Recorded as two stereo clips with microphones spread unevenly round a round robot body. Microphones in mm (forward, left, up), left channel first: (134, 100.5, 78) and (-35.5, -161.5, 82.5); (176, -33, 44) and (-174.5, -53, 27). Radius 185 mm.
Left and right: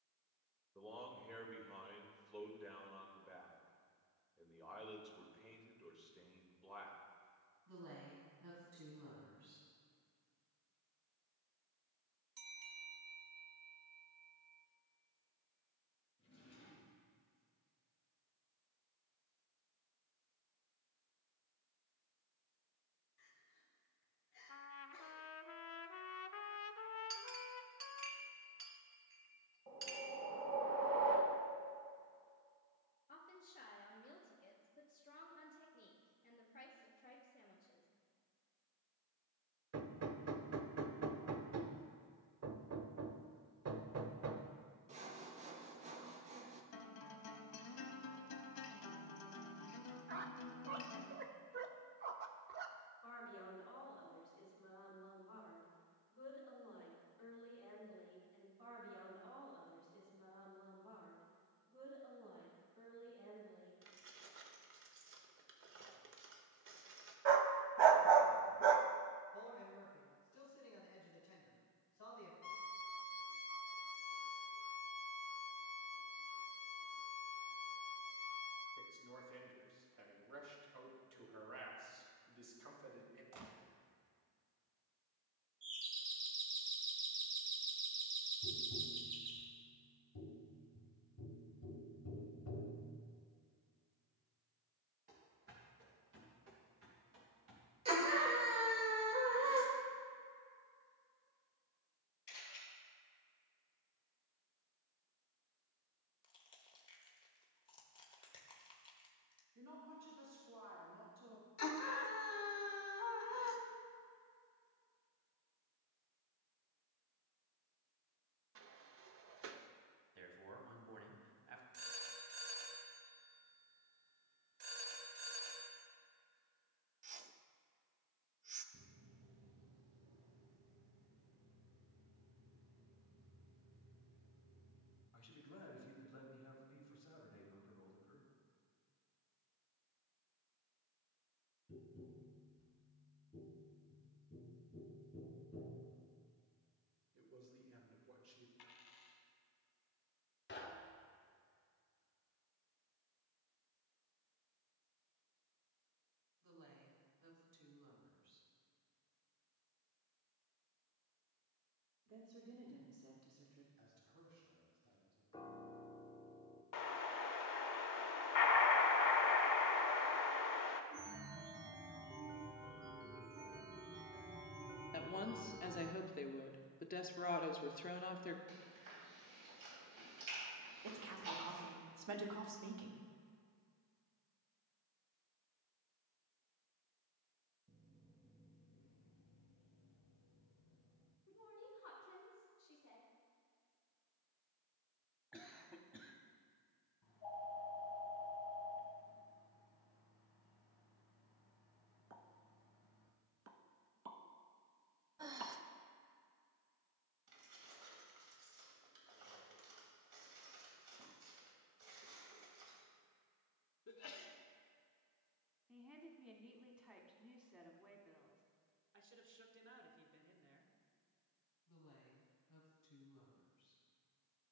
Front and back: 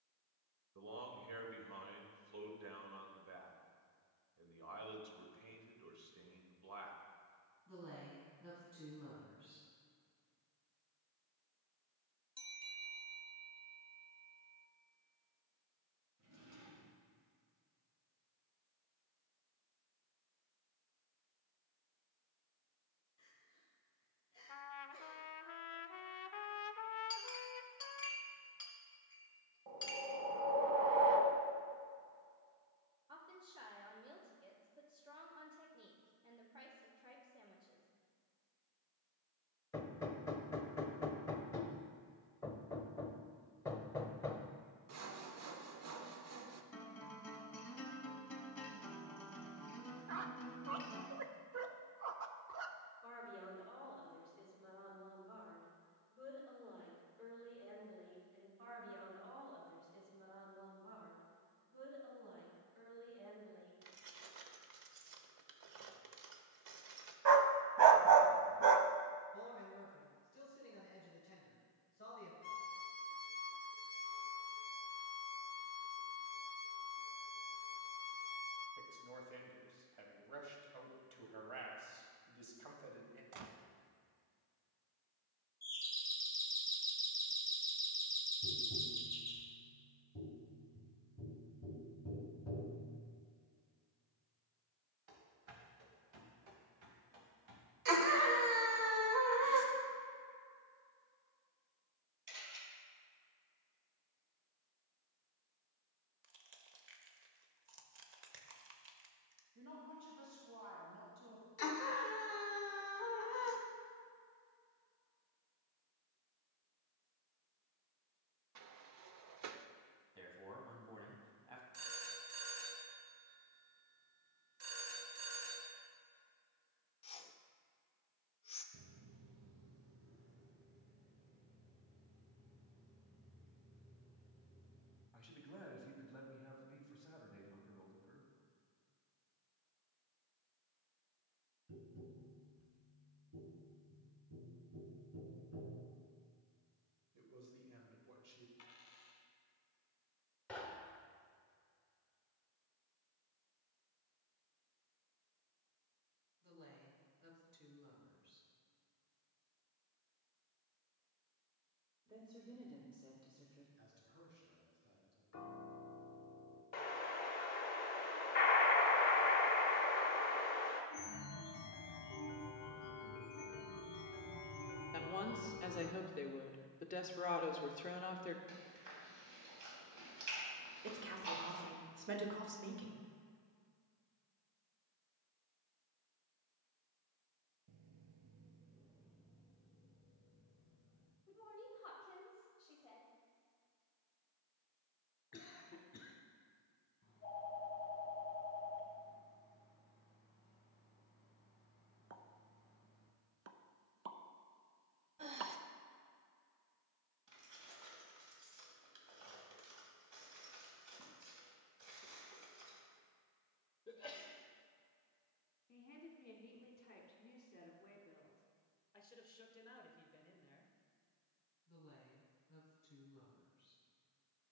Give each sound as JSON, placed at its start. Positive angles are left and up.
{"t": 0.8, "sound": "a man speaking", "azimuth_deg": 150, "distance_m": 1.5}
{"t": 7.7, "sound": "a woman speaking", "azimuth_deg": -105, "distance_m": 3.0}
{"t": 12.4, "sound": "a bell", "azimuth_deg": -100, "distance_m": 1.2}
{"t": 16.2, "sound": "a drawer", "azimuth_deg": 135, "distance_m": 3.0}
{"t": 23.2, "sound": "crying", "azimuth_deg": 80, "distance_m": 1.9}
{"t": 24.5, "sound": "a trumpet", "azimuth_deg": 15, "distance_m": 0.6}
{"t": 27.1, "sound": "a clink", "azimuth_deg": -75, "distance_m": 1.3}
{"t": 29.7, "sound": "a whoosh", "azimuth_deg": -165, "distance_m": 1.2}
{"t": 33.1, "sound": "a woman speaking", "azimuth_deg": 115, "distance_m": 1.2}
{"t": 39.7, "sound": "hammering", "azimuth_deg": -80, "distance_m": 0.9}
{"t": 44.9, "sound": "sawing", "azimuth_deg": 175, "distance_m": 0.8}
{"t": 46.7, "sound": "a guitar", "azimuth_deg": 90, "distance_m": 0.7}
{"t": 50.1, "sound": "a squeak", "azimuth_deg": -165, "distance_m": 0.6}
{"t": 53.0, "sound": "a woman speaking", "azimuth_deg": 105, "distance_m": 4.0}
{"t": 58.6, "sound": "a woman speaking", "azimuth_deg": 160, "distance_m": 4.0}
{"t": 63.8, "sound": "keys jangling", "azimuth_deg": -170, "distance_m": 0.9}
{"t": 67.2, "sound": "a dog barking", "azimuth_deg": -135, "distance_m": 0.9}
{"t": 69.3, "sound": "a man speaking", "azimuth_deg": 70, "distance_m": 2.5}
{"t": 72.4, "sound": "a violin", "azimuth_deg": 50, "distance_m": 1.7}
{"t": 78.8, "sound": "a man speaking", "azimuth_deg": -170, "distance_m": 2.0}
{"t": 83.3, "sound": "a gunshot", "azimuth_deg": -165, "distance_m": 0.9}
{"t": 85.6, "sound": "a doorbell", "azimuth_deg": -100, "distance_m": 2.5}
{"t": 88.4, "sound": "tapping", "azimuth_deg": 85, "distance_m": 1.6}
{"t": 95.1, "sound": "running footsteps", "azimuth_deg": 170, "distance_m": 2.5}
{"t": 97.8, "sound": "a scream", "azimuth_deg": 165, "distance_m": 2.0}
{"t": 102.3, "sound": "a camera shutter", "azimuth_deg": 120, "distance_m": 3.0}
{"t": 106.2, "sound": "crushing", "azimuth_deg": 130, "distance_m": 0.7}
{"t": 109.5, "sound": "a woman speaking", "azimuth_deg": -160, "distance_m": 3.0}
{"t": 111.6, "sound": "a scream", "azimuth_deg": 50, "distance_m": 1.6}
{"t": 118.5, "sound": "a sliding door", "azimuth_deg": -160, "distance_m": 0.6}
{"t": 120.2, "sound": "a man speaking", "azimuth_deg": -105, "distance_m": 2.5}
{"t": 121.7, "sound": "a phone ringing", "azimuth_deg": -130, "distance_m": 2.5}
{"t": 127.0, "sound": "a whoosh", "azimuth_deg": -65, "distance_m": 0.6}
{"t": 128.7, "sound": "footsteps", "azimuth_deg": -170, "distance_m": 0.7}
{"t": 135.1, "sound": "a man speaking", "azimuth_deg": 95, "distance_m": 2.0}
{"t": 141.7, "sound": "tapping", "azimuth_deg": 130, "distance_m": 2.5}
{"t": 147.1, "sound": "a man speaking", "azimuth_deg": -160, "distance_m": 2.0}
{"t": 148.6, "sound": "a dropped coin", "azimuth_deg": 55, "distance_m": 1.8}
{"t": 150.5, "sound": "knocking", "azimuth_deg": 90, "distance_m": 1.3}
{"t": 156.4, "sound": "a woman speaking", "azimuth_deg": -120, "distance_m": 2.5}
{"t": 162.1, "sound": "a woman speaking", "azimuth_deg": -105, "distance_m": 1.5}
{"t": 163.8, "sound": "a man speaking", "azimuth_deg": -120, "distance_m": 2.5}
{"t": 165.3, "sound": "a piano", "azimuth_deg": -10, "distance_m": 0.8}
{"t": 166.7, "sound": "an explosion", "azimuth_deg": 70, "distance_m": 0.8}
{"t": 170.9, "sound": "a chime", "azimuth_deg": -45, "distance_m": 0.6}
{"t": 174.9, "sound": "a woman speaking", "azimuth_deg": 50, "distance_m": 0.8}
{"t": 178.5, "sound": "chewing", "azimuth_deg": -145, "distance_m": 3.5}
{"t": 180.8, "sound": "a woman speaking", "azimuth_deg": -130, "distance_m": 1.5}
{"t": 187.7, "sound": "footsteps", "azimuth_deg": 180, "distance_m": 0.7}
{"t": 191.3, "sound": "a woman speaking", "azimuth_deg": 80, "distance_m": 2.5}
{"t": 195.3, "sound": "a cough", "azimuth_deg": -45, "distance_m": 1.3}
{"t": 197.0, "sound": "a phone ringing", "azimuth_deg": 70, "distance_m": 2.5}
{"t": 202.1, "sound": "a pop", "azimuth_deg": -170, "distance_m": 0.9}
{"t": 205.2, "sound": "breathing", "azimuth_deg": 175, "distance_m": 0.5}
{"t": 207.3, "sound": "keys jangling", "azimuth_deg": -145, "distance_m": 2.0}
{"t": 213.9, "sound": "a sneeze", "azimuth_deg": 80, "distance_m": 1.1}
{"t": 215.7, "sound": "a woman speaking", "azimuth_deg": -35, "distance_m": 1.3}
{"t": 218.9, "sound": "a man speaking", "azimuth_deg": -75, "distance_m": 1.5}
{"t": 221.7, "sound": "a woman speaking", "azimuth_deg": 65, "distance_m": 2.5}